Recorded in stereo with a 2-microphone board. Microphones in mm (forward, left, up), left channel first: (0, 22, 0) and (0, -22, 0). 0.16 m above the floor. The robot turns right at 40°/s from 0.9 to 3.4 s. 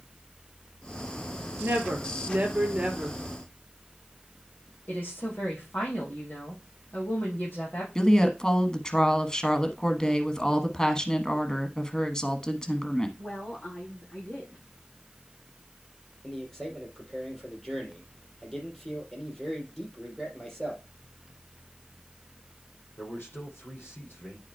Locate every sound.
1.6 s a woman speaking: 75° right, 3 m; by 3.2 s 10° right, 3 m
4.9 s a woman speaking: 40° left (ahead or behind), 6.5 m
8.0 s a woman speaking: 15° left (ahead or behind), 1.0 m
13.2 s a woman speaking: 45° left (ahead or behind), 8.5 m
16.2 s a man speaking: 10° left (ahead or behind), 4 m
23.0 s a man speaking: 50° left (ahead or behind), 7 m